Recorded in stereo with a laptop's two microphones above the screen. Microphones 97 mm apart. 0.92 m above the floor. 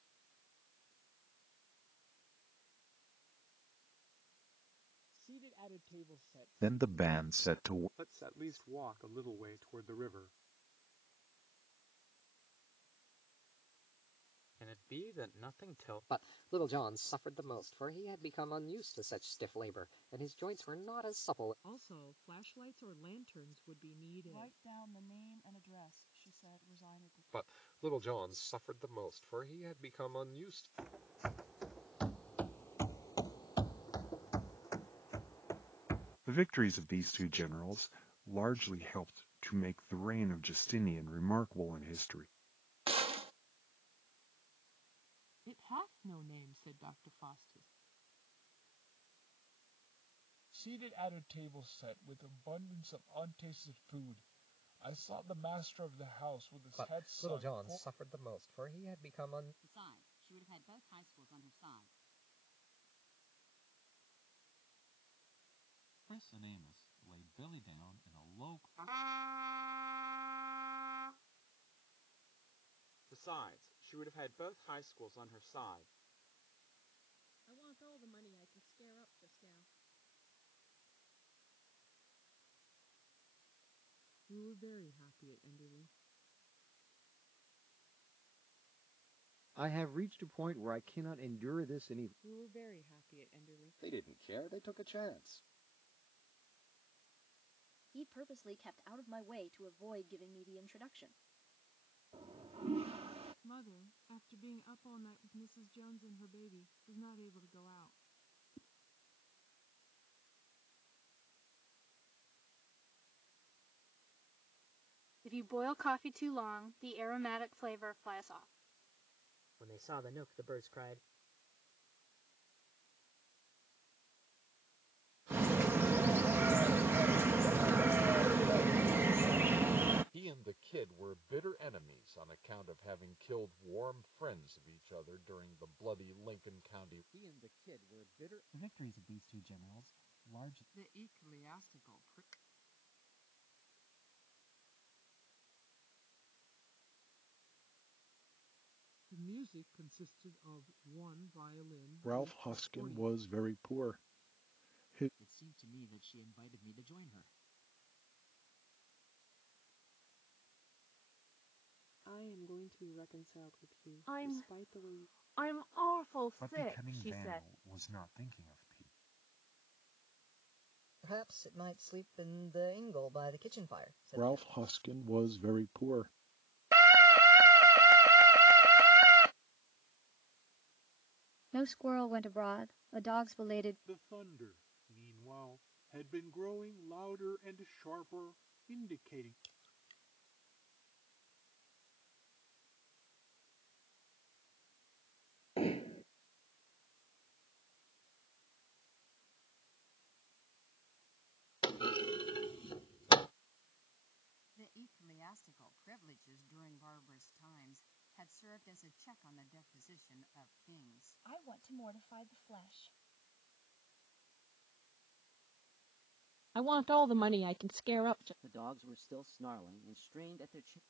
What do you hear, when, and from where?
5.2 s a man speaking: 50° right (ahead or behind)
6.6 s a man speaking: 30° right (ahead or behind)
8.0 s a man speaking: 45° right (ahead or behind)
14.6 s a man speaking: 25° left (ahead or behind)
16.1 s a man speaking: 65° left (ahead or behind)
21.6 s a woman speaking: 70° left (ahead or behind)
24.3 s a woman speaking: 80° left
27.3 s a man speaking: 5° left (ahead or behind)
30.8 s running footsteps: 5° right (ahead or behind); by 36.2 s 30° left (ahead or behind)
36.3 s a man speaking: 20° left (ahead or behind)
42.9 s a gunshot: 75° right (ahead or behind)
45.5 s a woman speaking: 65° right (ahead or behind)
50.5 s a man speaking: 80° right
56.8 s a man speaking: 5° right (ahead or behind)
59.6 s a woman speaking: 70° right (ahead or behind)
66.1 s a man speaking: 70° left (ahead or behind)
68.8 s a trumpet: 40° right (ahead or behind)
73.1 s a woman speaking: 45° left (ahead or behind)
77.5 s a woman speaking: 45° left (ahead or behind)
84.3 s a woman speaking: 60° left (ahead or behind)
89.6 s a man speaking: 15° right (ahead or behind)
92.2 s a woman speaking: 15° left (ahead or behind)
93.8 s a man speaking: 60° left (ahead or behind)
97.9 s a woman speaking: centre (ahead or behind)
102.1 s a toilet flushing: 80° right
103.4 s a woman speaking: 65° left (ahead or behind)
108.6 s a whoosh: 70° left (ahead or behind)
115.2 s a woman speaking: 5° right (ahead or behind)
119.6 s a man speaking: 40° right (ahead or behind)
125.3 s a bird: 20° right (ahead or behind)
130.1 s a man speaking: 70° right (ahead or behind)
137.1 s a man speaking: 40° right (ahead or behind)
138.5 s a man speaking: 75° left (ahead or behind)
140.7 s a woman speaking: 15° left (ahead or behind)
142.3 s a finger snap: 35° left (ahead or behind)
149.1 s a woman speaking: 60° right (ahead or behind)
152.0 s a man speaking: 10° left (ahead or behind)
155.2 s a man speaking: 60° left (ahead or behind)
162.1 s a woman speaking: 70° left (ahead or behind)
164.1 s a woman speaking: 25° left (ahead or behind)
166.4 s a man speaking: 35° left (ahead or behind)
171.0 s a man speaking: 60° right (ahead or behind)
174.2 s a man speaking: 65° right (ahead or behind)
176.7 s a scream: 35° right (ahead or behind)
181.5 s a woman speaking: 5° left (ahead or behind)
183.9 s a man speaking: 5° left (ahead or behind)
189.4 s a crack: 75° left (ahead or behind)
195.6 s hammering: 90° left
201.6 s a clunk: 60° left (ahead or behind)
204.6 s a woman speaking: 30° left (ahead or behind)
211.2 s a woman speaking: 70° left (ahead or behind)
216.6 s a woman speaking: 55° right (ahead or behind)
218.4 s a man speaking: 35° right (ahead or behind)